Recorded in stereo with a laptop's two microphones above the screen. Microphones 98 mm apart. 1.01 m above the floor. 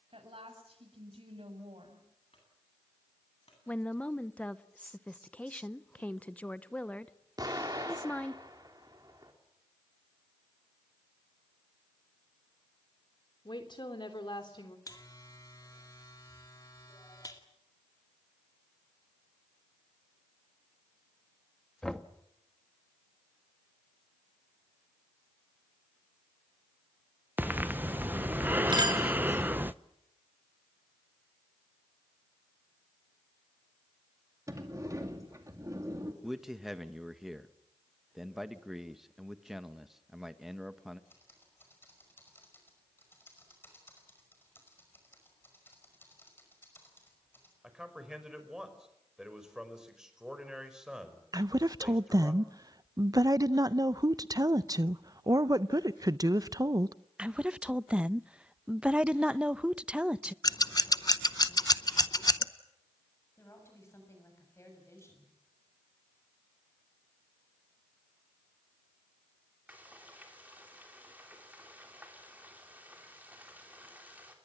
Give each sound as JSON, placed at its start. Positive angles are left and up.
{"t": 0.1, "sound": "a woman speaking", "side_deg": -70, "distance_m": 7.0}
{"t": 2.3, "sound": "a clunk", "side_deg": 70, "distance_m": 10.0}
{"t": 3.7, "sound": "a woman speaking", "side_deg": 15, "distance_m": 0.7}
{"t": 7.4, "sound": "an explosion", "side_deg": -40, "distance_m": 3.0}
{"t": 13.4, "sound": "a woman speaking", "side_deg": 50, "distance_m": 3.0}
{"t": 14.9, "sound": "a buzzer", "side_deg": 40, "distance_m": 2.0}
{"t": 21.8, "sound": "knocking", "side_deg": 5, "distance_m": 1.6}
{"t": 27.4, "sound": "breathing", "side_deg": -20, "distance_m": 0.6}
{"t": 28.7, "sound": "a clink", "side_deg": -50, "distance_m": 2.0}
{"t": 34.5, "sound": "a sliding door", "side_deg": -35, "distance_m": 2.0}
{"t": 36.2, "sound": "a man speaking", "side_deg": -5, "distance_m": 1.4}
{"t": 41.1, "sound": "typing on a keyboard", "side_deg": 25, "distance_m": 5.0}
{"t": 47.6, "sound": "a man speaking", "side_deg": -5, "distance_m": 5.5}
{"t": 51.3, "sound": "a woman speaking", "side_deg": -40, "distance_m": 0.5}
{"t": 57.2, "sound": "a woman speaking", "side_deg": -10, "distance_m": 0.6}
{"t": 60.4, "sound": "scissors", "side_deg": 40, "distance_m": 0.7}
{"t": 63.4, "sound": "a woman speaking", "side_deg": 30, "distance_m": 7.0}
{"t": 69.7, "sound": "frying", "side_deg": -15, "distance_m": 3.0}